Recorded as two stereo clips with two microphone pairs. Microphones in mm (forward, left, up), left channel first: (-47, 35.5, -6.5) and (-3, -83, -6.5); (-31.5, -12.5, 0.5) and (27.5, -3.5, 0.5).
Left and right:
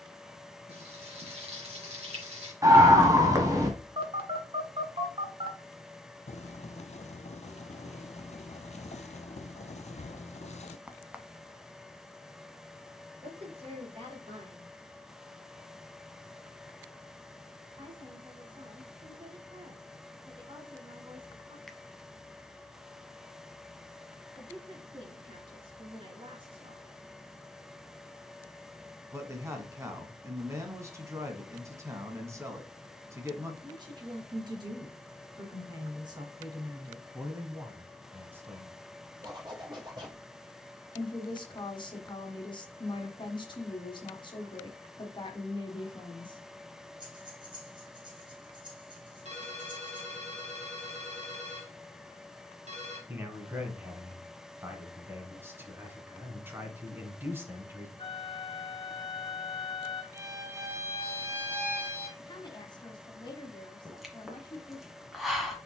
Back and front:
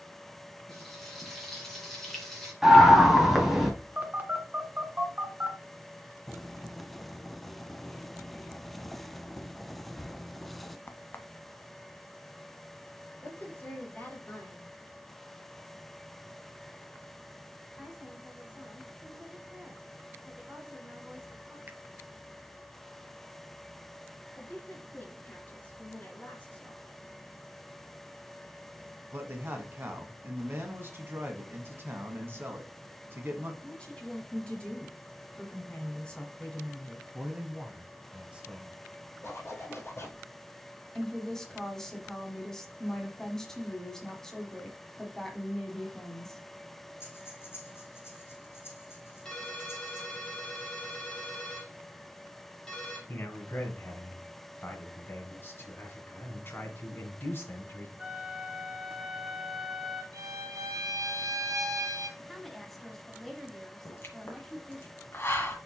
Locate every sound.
0.7 s frying: 85° right, 2.5 m
2.6 s a scream: 70° right, 1.7 m
4.0 s a phone buzzing: 45° right, 1.3 m
6.3 s boiling: 105° left, 0.5 m
10.9 s a crack: 145° right, 0.8 m
13.2 s a woman speaking: 105° right, 3.5 m
17.8 s a woman speaking: 55° right, 1.5 m
21.7 s a finger snap: 20° left, 0.8 m
24.4 s a woman speaking: 110° right, 3 m
29.1 s a man speaking: 15° right, 1.5 m
33.6 s a woman speaking: 105° right, 2 m
37.1 s a man speaking: 30° right, 1.2 m
39.2 s a zipper: 120° right, 2.5 m
41.0 s a woman speaking: 115° left, 1.5 m
47.0 s breathing: 120° right, 3 m
49.2 s a ringtone: 95° right, 2.5 m
53.1 s a man speaking: 135° right, 2 m
58.0 s a flute: 75° left, 1.6 m
60.1 s a violin: 5° right, 1.3 m
62.2 s a woman speaking: 105° left, 1.3 m
63.9 s a pop: 155° right, 1.7 m